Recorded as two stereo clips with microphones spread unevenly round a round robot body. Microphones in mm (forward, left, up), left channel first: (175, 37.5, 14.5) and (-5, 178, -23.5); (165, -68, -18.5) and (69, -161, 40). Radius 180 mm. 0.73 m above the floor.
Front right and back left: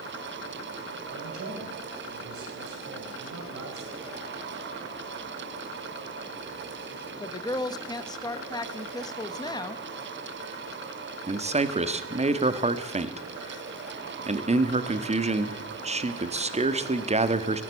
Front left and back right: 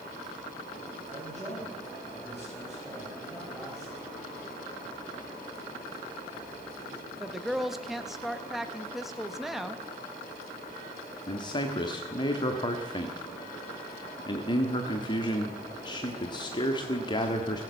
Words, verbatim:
But the girls can't start packing pistols now. And Cypress made her heart faint, and in her confusion she could scarcely gather her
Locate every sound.
1.1 s a man speaking: 135° left, 5 m
7.2 s a woman speaking: 30° left, 0.8 m
11.3 s a man speaking: 90° left, 1.2 m